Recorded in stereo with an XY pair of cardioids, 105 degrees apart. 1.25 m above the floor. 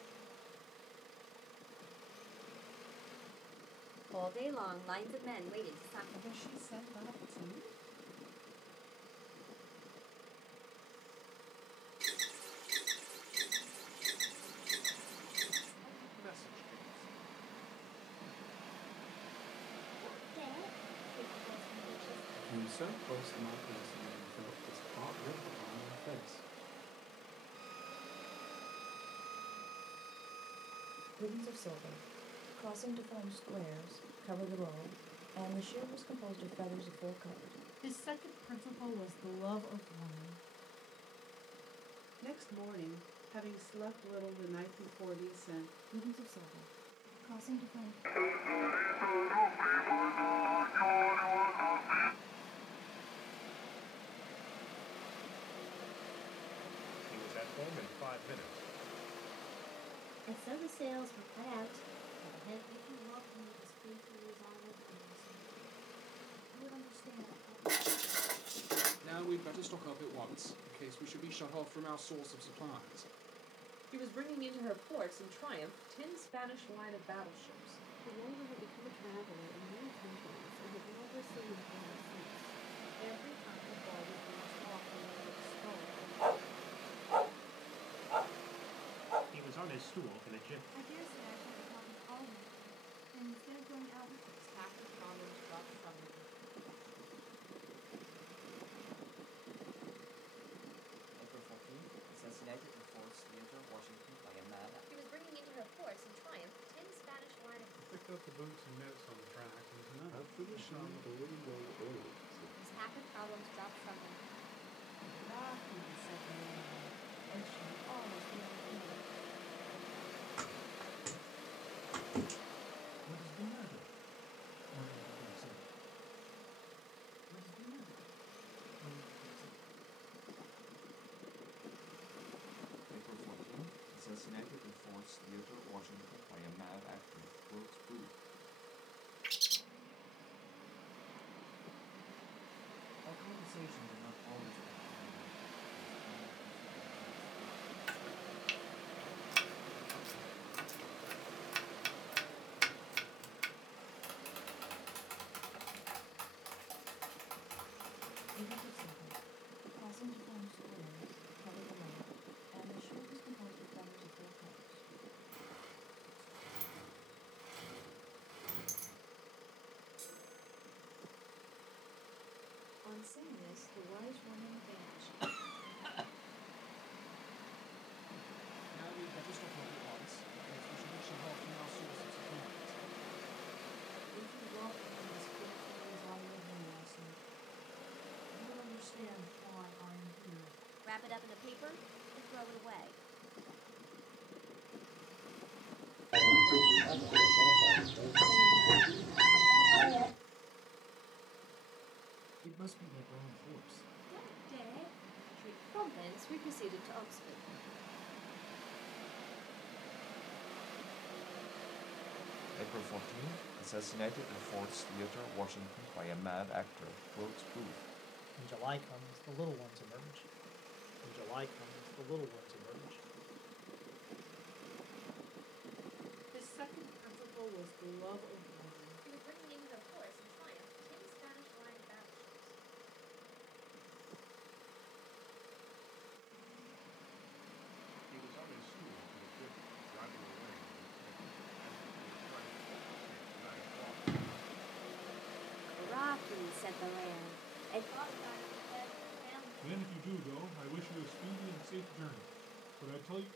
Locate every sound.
4.1 s a woman speaking: 15° left, 0.6 m; by 6.0 s 70° right, 1.3 m
6.1 s a woman speaking: 5° right, 0.7 m
12.0 s an alarm: 60° right, 1.0 m
15.8 s a man speaking: 65° right, 1.0 m
20.0 s a woman speaking: 65° right, 1.3 m
22.4 s a man speaking: 70° right, 1.3 m
27.5 s a violin: 65° right, 1.9 m
31.2 s a woman speaking: 40° right, 0.9 m
37.8 s a woman speaking: 50° left, 0.9 m
42.2 s a woman speaking: 65° right, 1.3 m
45.9 s a woman speaking: 50° right, 1.4 m
48.0 s singing: 40° left, 0.8 m
57.1 s a man speaking: 65° left, 0.8 m
60.3 s a woman speaking: 60° right, 1.2 m
62.7 s a woman speaking: 60° right, 1.9 m
67.7 s writing: 55° right, 1.3 m
69.0 s a man speaking: 65° right, 0.9 m
73.9 s a woman speaking: 65° right, 1.5 m
78.0 s a woman speaking: 30° left, 0.6 m
83.0 s a woman speaking: 60° right, 1.1 m
86.2 s a dog barking: 65° right, 2.0 m
89.3 s a man speaking: 45° right, 1.3 m
90.7 s a woman speaking: 55° right, 1.6 m
94.4 s a woman speaking: 65° right, 1.1 m
101.2 s a man speaking: 65° right, 1.5 m
104.9 s a woman speaking: 45° right, 1.0 m
107.8 s a man speaking: 40° right, 0.9 m
110.1 s a man speaking: 45° right, 0.7 m
112.6 s a woman speaking: 55° right, 0.8 m
115.0 s a woman speaking: 65° left, 1.1 m
120.4 s a thud: 70° right, 1.8 m
123.1 s a man speaking: 40° left, 0.8 m
127.3 s a man speaking: 65° left, 1.2 m
132.9 s a man speaking: 60° left, 1.0 m
139.2 s a bird: 35° right, 0.6 m
143.1 s a man speaking: 60° right, 1.5 m
147.9 s chopping: 55° right, 0.8 m
153.8 s tapping: 65° right, 2.0 m
158.4 s a woman speaking: 60° left, 1.0 m
165.3 s a sliding door: 60° right, 1.9 m
170.0 s a chime: 55° right, 1.8 m
172.8 s a woman speaking: 70° right, 1.5 m
175.2 s a cough: 30° right, 0.9 m
178.7 s a man speaking: 40° left, 0.8 m
184.1 s a woman speaking: 60° right, 1.8 m
190.8 s a woman speaking: 65° right, 0.7 m
196.1 s a scream: 65° right, 0.9 m
202.4 s a man speaking: 40° right, 1.1 m
204.1 s a woman speaking: 55° right, 1.7 m
205.7 s a woman speaking: 70° right, 1.0 m
212.6 s a man speaking: 25° left, 0.7 m
218.4 s a man speaking: 40° left, 0.8 m
221.0 s a man speaking: 45° left, 0.6 m
226.3 s a woman speaking: 65° right, 1.1 m
229.0 s a woman speaking: 70° right, 1.8 m
238.1 s a man speaking: 65° right, 1.6 m
244.1 s an explosion: 35° right, 0.6 m
245.7 s a woman speaking: 55° right, 0.7 m
247.9 s a woman speaking: 65° right, 1.8 m
249.6 s a man speaking: 35° right, 1.0 m